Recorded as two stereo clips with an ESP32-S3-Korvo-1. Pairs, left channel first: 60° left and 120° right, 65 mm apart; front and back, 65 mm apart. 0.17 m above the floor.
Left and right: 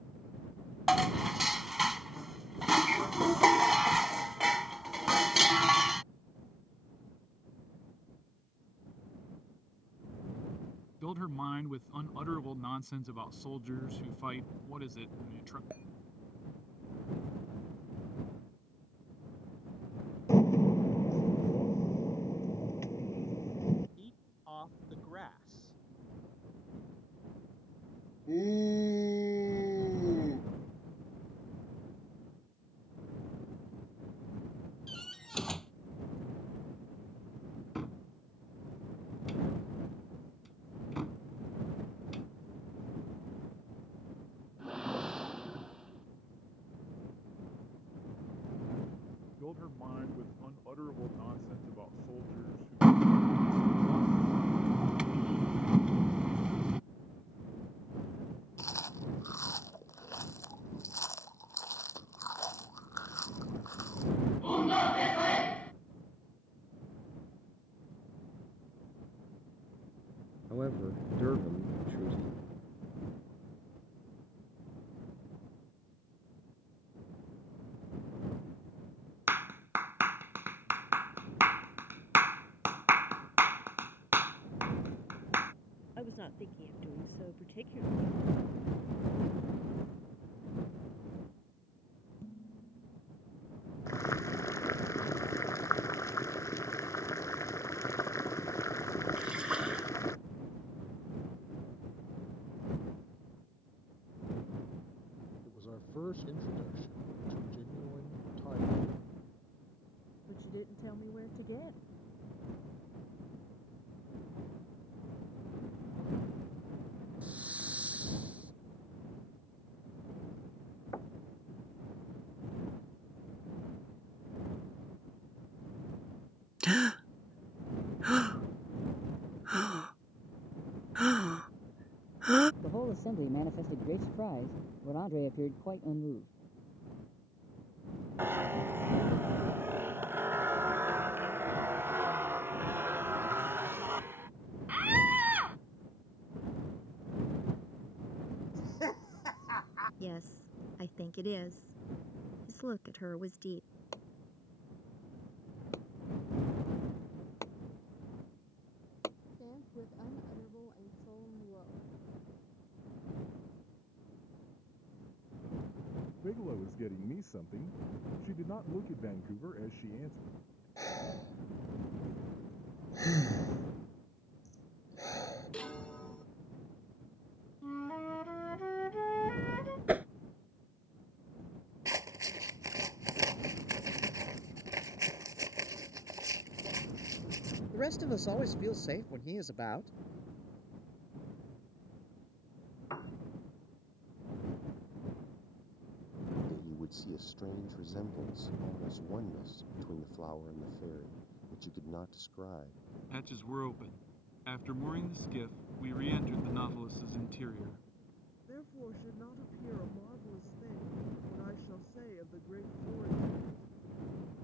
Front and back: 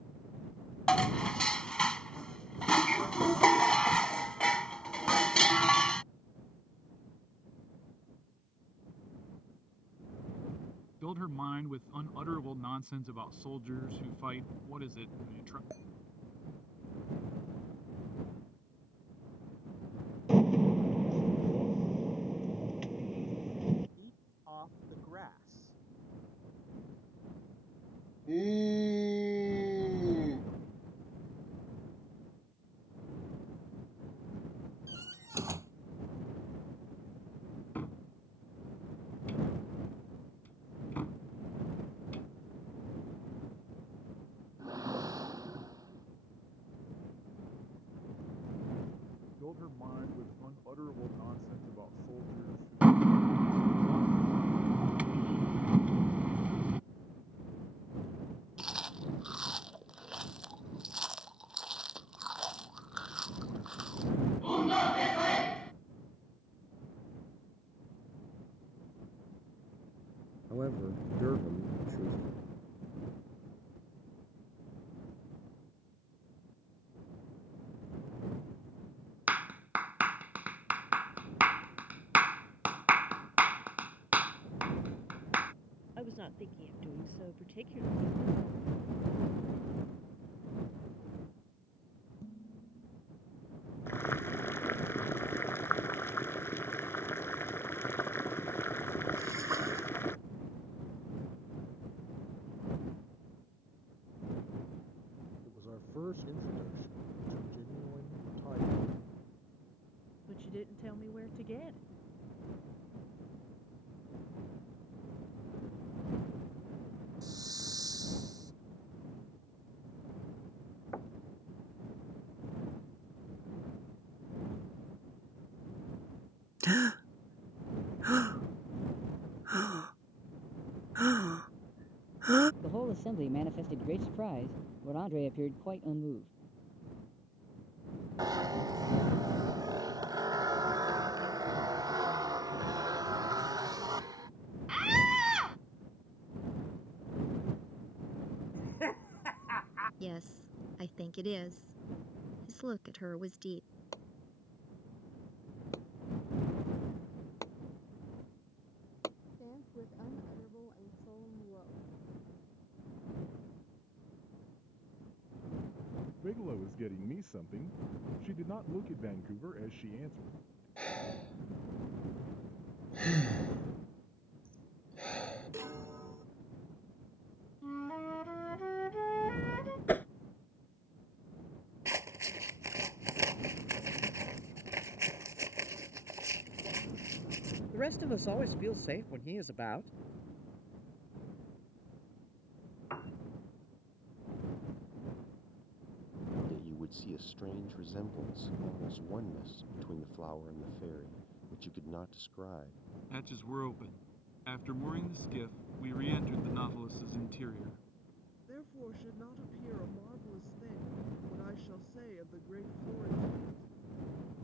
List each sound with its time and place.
0.9 s dishes clattering: 45° right
11.0 s a man speaking: 150° left
15.7 s a clink: straight behind
20.3 s a door slam: 95° left
24.0 s a man speaking: 145° left
28.3 s a shout: 75° left
34.9 s a door slam: 145° left
37.8 s a cupboard door: 30° right
44.6 s a whoosh: 160° left
49.4 s a man speaking: 160° left
52.8 s a door slam: 165° right
58.6 s chewing: 100° left
64.4 s a shout: 50° left
70.5 s a man speaking: straight behind
79.3 s a clap: 135° right
86.0 s a woman speaking: 115° left
92.2 s dishes clattering: 10° left
93.9 s boiling: 40° left
99.2 s a splash: 170° left
105.5 s a man speaking: 130° left
110.3 s a woman speaking: 75° left
117.2 s a hiss: 175° left
120.9 s knocking: 40° left
126.6 s a gasp: 165° left
132.6 s a man speaking: 85° left
138.2 s a zipper: 175° right
144.7 s a scream: 120° right
148.5 s laughter: 60° left
150.0 s a woman speaking: 100° left
153.9 s a clap: 25° left
159.4 s a woman speaking: 40° left
166.2 s a man speaking: 100° left
170.8 s breathing: 70° left
175.5 s a chime: 135° left
177.6 s a flute: 30° left
179.9 s a whoosh: 60° right
181.8 s scissors: 145° right
187.7 s a man speaking: 55° left
192.9 s a piano: 40° left
196.5 s a man speaking: 65° left
203.1 s a man speaking: 25° left
208.5 s a woman speaking: 85° left